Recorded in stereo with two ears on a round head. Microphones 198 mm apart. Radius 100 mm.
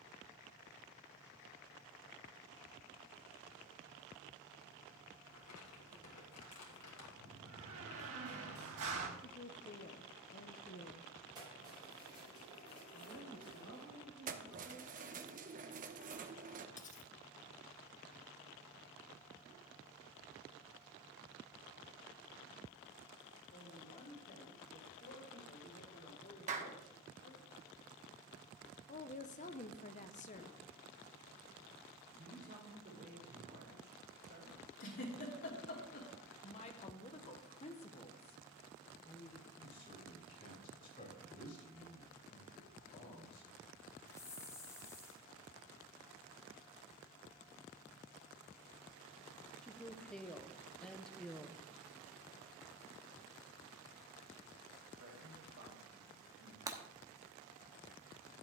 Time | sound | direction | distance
5.3 | crumpling | 90° left | 2.5 m
7.2 | a door slam | 75° right (ahead or behind) | 1.9 m
9.2 | a woman speaking | 40° left (ahead or behind) | 0.6 m
11.3 | keys jangling | 20° right (ahead or behind) | 5 m
12.9 | a woman speaking | 20° left (ahead or behind) | 5 m
14.3 | keys jangling | 35° right (ahead or behind) | 0.7 m
16.8 | cutlery clinking | 35° left (ahead or behind) | 1.3 m
23.5 | a man speaking | 35° left (ahead or behind) | 4.5 m
26.5 | a clap | 35° right (ahead or behind) | 1.1 m
28.9 | a woman speaking | 35° left (ahead or behind) | 0.6 m
32.1 | a man speaking | 40° right (ahead or behind) | 5 m
34.8 | a giggle | 60° left (ahead or behind) | 3 m
36.4 | a woman speaking | 25° left (ahead or behind) | 1.0 m
39.6 | a man speaking | 40° left (ahead or behind) | 2.5 m
44.1 | a hiss | 15° left (ahead or behind) | 1.0 m
49.6 | a woman speaking | 5° left (ahead or behind) | 0.6 m
55.0 | a man speaking | 55° right (ahead or behind) | 2.5 m
56.7 | breaking glass | 15° right (ahead or behind) | 1.0 m